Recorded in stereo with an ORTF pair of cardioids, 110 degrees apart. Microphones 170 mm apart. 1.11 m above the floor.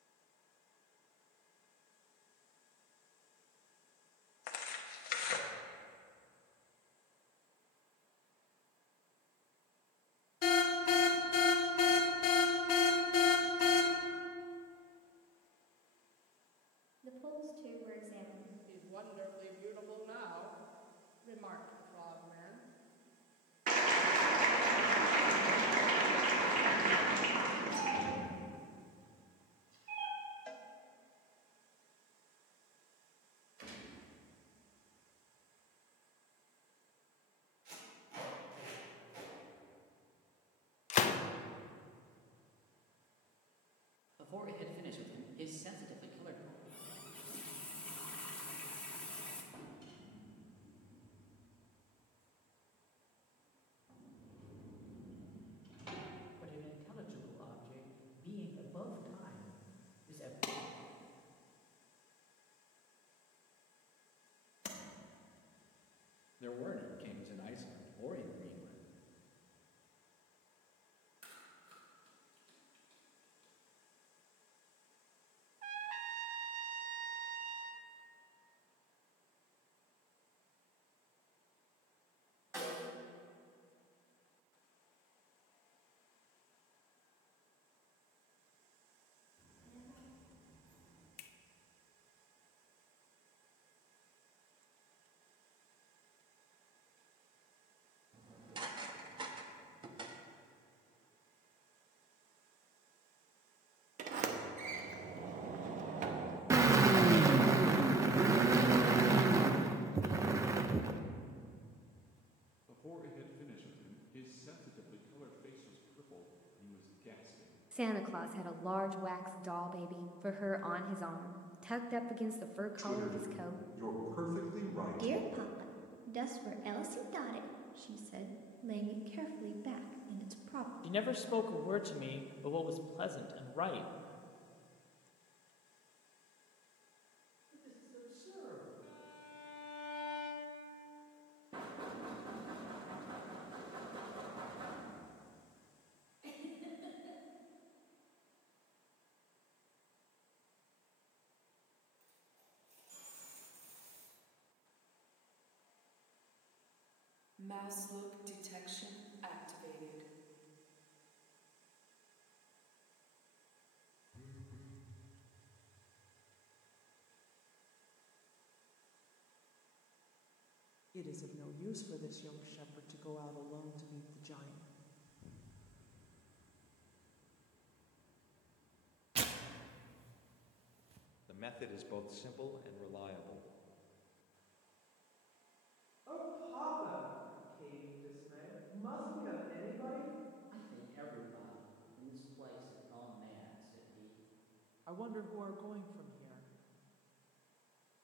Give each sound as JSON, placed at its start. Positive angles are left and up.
{"t": 4.5, "sound": "tearing paper", "azimuth_deg": 60, "distance_m": 1.0}
{"t": 10.4, "sound": "an alarm", "azimuth_deg": 65, "distance_m": 1.7}
{"t": 17.0, "sound": "a woman speaking", "azimuth_deg": -40, "distance_m": 1.8}
{"t": 18.7, "sound": "a woman speaking", "azimuth_deg": -60, "distance_m": 1.3}
{"t": 23.7, "sound": "a clap", "azimuth_deg": -50, "distance_m": 1.7}
{"t": 27.7, "sound": "a cat meowing", "azimuth_deg": -60, "distance_m": 2.0}
{"t": 30.5, "sound": "a cowbell", "azimuth_deg": 5, "distance_m": 1.2}
{"t": 33.6, "sound": "a gunshot", "azimuth_deg": -60, "distance_m": 2.5}
{"t": 37.6, "sound": "tape being pulled", "azimuth_deg": -65, "distance_m": 3.5}
{"t": 40.9, "sound": "a gunshot", "azimuth_deg": 45, "distance_m": 0.6}
{"t": 44.2, "sound": "a man speaking", "azimuth_deg": -50, "distance_m": 1.5}
{"t": 46.5, "sound": "a running tap", "azimuth_deg": 5, "distance_m": 1.2}
{"t": 49.5, "sound": "a drawer", "azimuth_deg": -30, "distance_m": 3.5}
{"t": 56.4, "sound": "a man speaking", "azimuth_deg": 10, "distance_m": 2.0}
{"t": 60.4, "sound": "a clap", "azimuth_deg": 55, "distance_m": 1.2}
{"t": 64.7, "sound": "tapping", "azimuth_deg": 40, "distance_m": 1.4}
{"t": 66.4, "sound": "a man speaking", "azimuth_deg": 45, "distance_m": 1.1}
{"t": 71.2, "sound": "chewing", "azimuth_deg": -30, "distance_m": 3.0}
{"t": 75.6, "sound": "a trumpet", "azimuth_deg": -45, "distance_m": 0.5}
{"t": 82.5, "sound": "a snare drum", "azimuth_deg": -20, "distance_m": 3.5}
{"t": 89.4, "sound": "a child speaking", "azimuth_deg": -15, "distance_m": 2.5}
{"t": 91.2, "sound": "a finger snap", "azimuth_deg": 70, "distance_m": 0.6}
{"t": 98.1, "sound": "dishes clattering", "azimuth_deg": -30, "distance_m": 0.9}
{"t": 104.0, "sound": "a sliding door", "azimuth_deg": -50, "distance_m": 0.8}
{"t": 106.5, "sound": "a drill", "azimuth_deg": -20, "distance_m": 0.5}
{"t": 112.7, "sound": "a man speaking", "azimuth_deg": 10, "distance_m": 0.9}
{"t": 117.7, "sound": "a woman speaking", "azimuth_deg": -5, "distance_m": 0.7}
{"t": 122.8, "sound": "a man speaking", "azimuth_deg": -20, "distance_m": 2.0}
{"t": 125.0, "sound": "a woman speaking", "azimuth_deg": -55, "distance_m": 1.0}
{"t": 130.8, "sound": "a man speaking", "azimuth_deg": 35, "distance_m": 0.7}
{"t": 137.5, "sound": "a man speaking", "azimuth_deg": -65, "distance_m": 3.5}
{"t": 138.8, "sound": "a violin", "azimuth_deg": -35, "distance_m": 3.0}
{"t": 141.5, "sound": "knocking", "azimuth_deg": -30, "distance_m": 1.2}
{"t": 146.2, "sound": "a giggle", "azimuth_deg": -65, "distance_m": 4.0}
{"t": 152.0, "sound": "a dropped coin", "azimuth_deg": -45, "distance_m": 3.0}
{"t": 157.4, "sound": "a woman speaking", "azimuth_deg": -45, "distance_m": 1.7}
{"t": 164.1, "sound": "a phone buzzing", "azimuth_deg": 15, "distance_m": 1.1}
{"t": 170.9, "sound": "a woman speaking", "azimuth_deg": 20, "distance_m": 0.9}
{"t": 175.1, "sound": "an explosion", "azimuth_deg": 65, "distance_m": 0.7}
{"t": 179.2, "sound": "tearing paper", "azimuth_deg": -35, "distance_m": 0.7}
{"t": 181.3, "sound": "a man speaking", "azimuth_deg": 65, "distance_m": 0.7}
{"t": 186.1, "sound": "a woman speaking", "azimuth_deg": -20, "distance_m": 3.0}
{"t": 190.5, "sound": "a man speaking", "azimuth_deg": -60, "distance_m": 1.3}
{"t": 194.9, "sound": "a woman speaking", "azimuth_deg": -30, "distance_m": 0.8}